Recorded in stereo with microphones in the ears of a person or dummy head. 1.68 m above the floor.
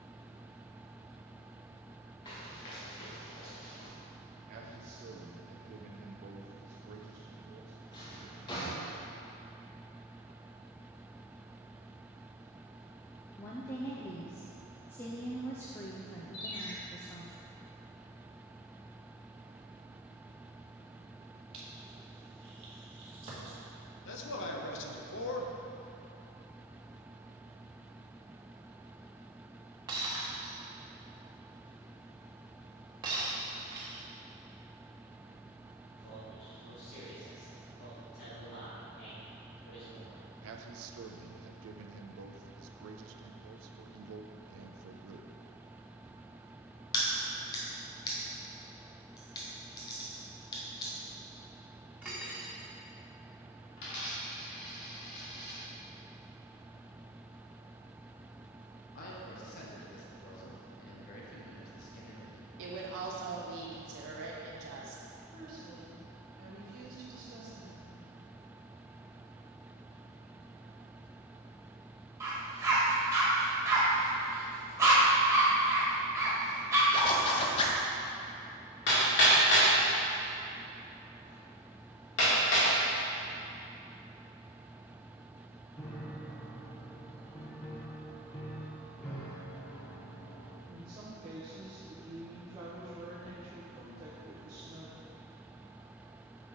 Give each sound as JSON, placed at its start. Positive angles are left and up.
{"t": 2.2, "sound": "running footsteps", "side_deg": 20, "distance_m": 1.7}
{"t": 4.5, "sound": "a man speaking", "side_deg": -40, "distance_m": 0.6}
{"t": 7.9, "sound": "a drawer", "side_deg": 25, "distance_m": 1.3}
{"t": 13.4, "sound": "a woman speaking", "side_deg": 15, "distance_m": 0.5}
{"t": 16.3, "sound": "a ringtone", "side_deg": 25, "distance_m": 2.0}
{"t": 21.5, "sound": "crushing", "side_deg": -30, "distance_m": 1.9}
{"t": 24.1, "sound": "a man speaking", "side_deg": 65, "distance_m": 0.9}
{"t": 29.9, "sound": "breaking glass", "side_deg": -20, "distance_m": 1.2}
{"t": 35.9, "sound": "a man speaking", "side_deg": 60, "distance_m": 2.5}
{"t": 40.4, "sound": "a man speaking", "side_deg": -75, "distance_m": 0.6}
{"t": 46.9, "sound": "a crack", "side_deg": 25, "distance_m": 1.1}
{"t": 52.0, "sound": "cutlery clinking", "side_deg": -5, "distance_m": 1.5}
{"t": 53.8, "sound": "a dropped coin", "side_deg": 55, "distance_m": 2.5}
{"t": 59.0, "sound": "a man speaking", "side_deg": 50, "distance_m": 1.1}
{"t": 62.6, "sound": "a woman speaking", "side_deg": -70, "distance_m": 1.2}
{"t": 65.3, "sound": "a woman speaking", "side_deg": -50, "distance_m": 1.9}
{"t": 72.2, "sound": "a dog barking", "side_deg": -15, "distance_m": 2.0}
{"t": 76.9, "sound": "a zipper", "side_deg": 30, "distance_m": 0.8}
{"t": 78.9, "sound": "hammering", "side_deg": 60, "distance_m": 2.0}
{"t": 85.8, "sound": "a piano", "side_deg": 10, "distance_m": 0.8}
{"t": 90.7, "sound": "a woman speaking", "side_deg": -30, "distance_m": 1.1}